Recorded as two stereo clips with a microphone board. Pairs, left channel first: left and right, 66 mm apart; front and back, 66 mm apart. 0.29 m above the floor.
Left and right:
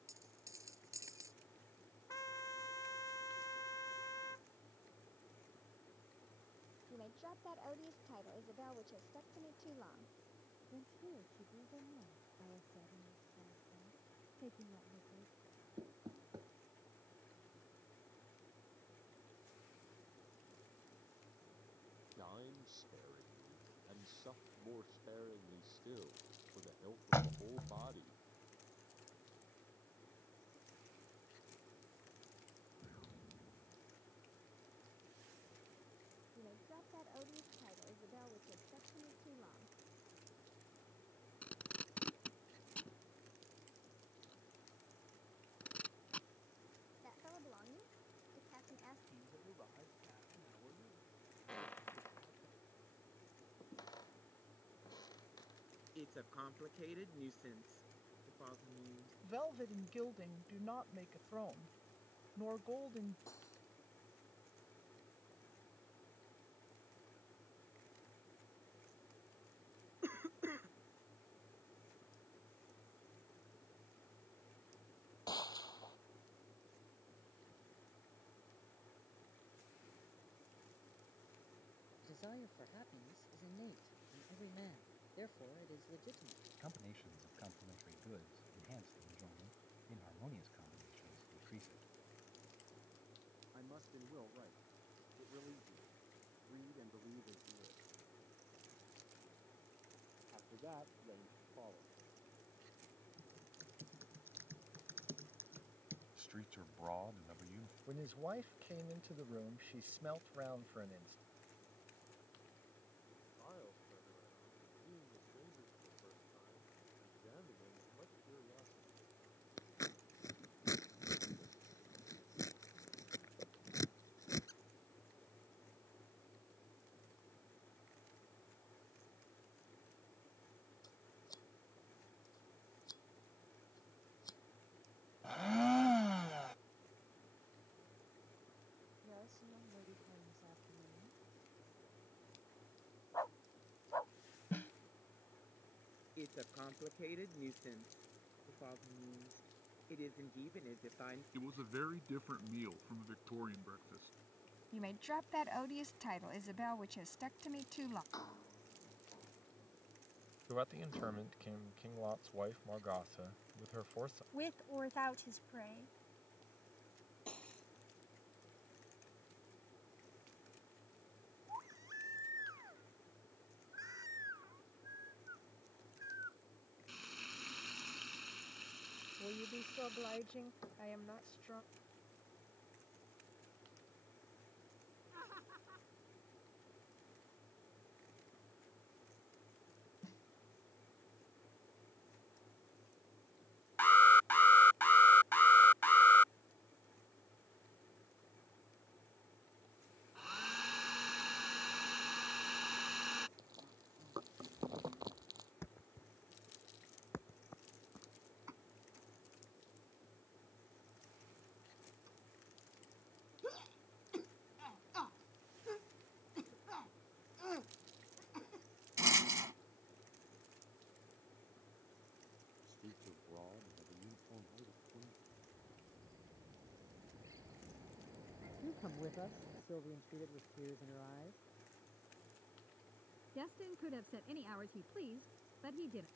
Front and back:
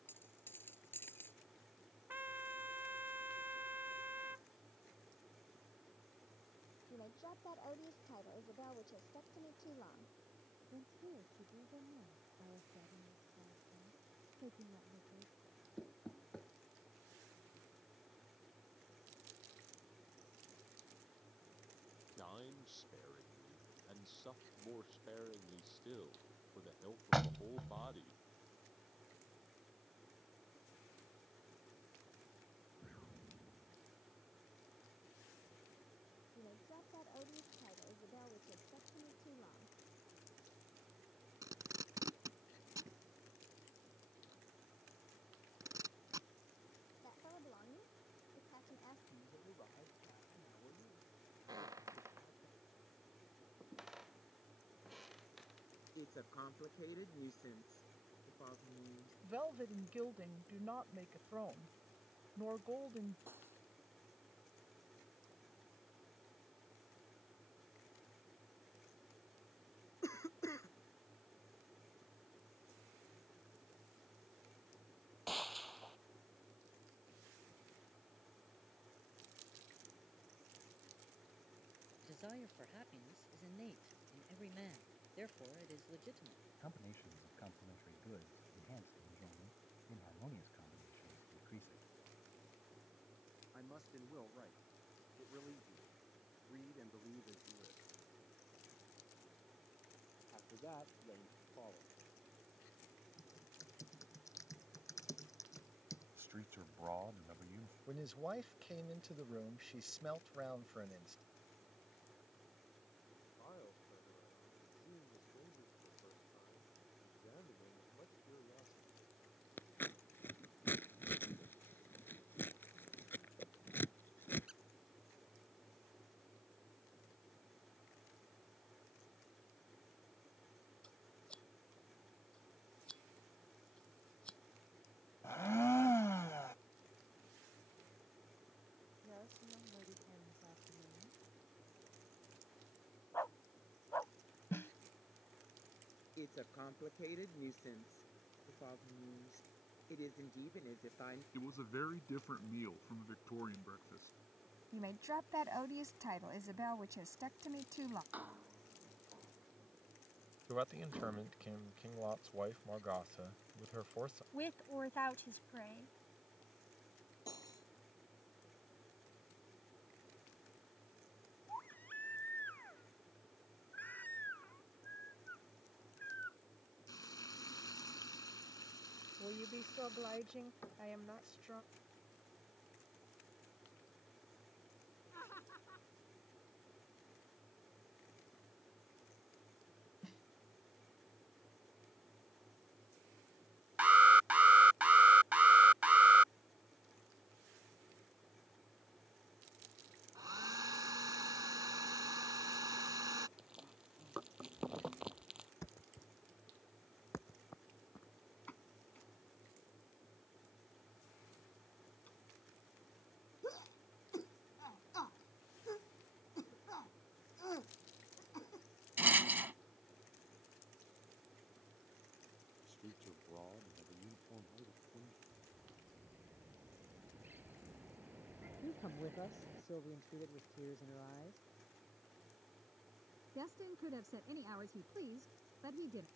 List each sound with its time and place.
0.1 s a dropped coin: 55° right
2.1 s a trumpet: 120° left
6.9 s a woman speaking: 5° right
10.7 s a woman speaking: 170° left
15.8 s knocking: 75° right
22.1 s a man speaking: 90° right
27.1 s knocking: 90° left
32.8 s an explosion: 80° left
36.4 s a woman speaking: 20° right
41.4 s tape being pulled: 155° left
47.0 s a woman speaking: 5° right
49.1 s a man speaking: 5° right
51.5 s footsteps: 170° left; by 55.7 s 90° left
56.0 s a woman speaking: 5° right
59.2 s a woman speaking: 165° right
63.3 s cutlery clinking: 125° left
70.0 s a cough: 35° right
75.3 s a gunshot: 90° left
82.0 s a man speaking: 100° left
86.6 s a man speaking: 20° left
93.5 s a man speaking: 95° right
100.3 s a man speaking: 50° right
103.2 s typing on a keyboard: 35° right
106.2 s a man speaking: 155° right
107.9 s a man speaking: 100° right
113.4 s a man speaking: 25° left
119.6 s scissors: 60° left
124.5 s a squeak: 105° left
130.8 s scissors: 75° left
135.2 s a blender: 10° left
139.0 s a woman speaking: 120° right
143.1 s a dog barking: 55° left
144.5 s a snare drum: 40° left
146.2 s a woman speaking: 35° left
151.3 s a man speaking: 35° right
154.7 s a woman speaking: 175° left
158.1 s a door slam: 115° left
160.5 s a man speaking: 130° right
164.3 s a woman speaking: 50° left
167.3 s cutlery clinking: 15° left
171.5 s a baby crying: 60° right
176.9 s frying: straight ahead
179.2 s a woman speaking: 125° left
180.6 s a cupboard door: 55° left
185.1 s laughter: 45° right
190.0 s a snare drum: 95° left
193.8 s an alarm: 125° left
200.2 s a hair dryer: 175° right
203.4 s chewing: 100° right
205.6 s a thud: 40° left
208.5 s a pop: 60° right
213.4 s a shout: 15° left
219.0 s a rattle: 120° right
222.6 s a man speaking: 90° right
225.3 s a bird: 120° right
228.6 s a man speaking: 35° left
233.3 s a woman speaking: 155° right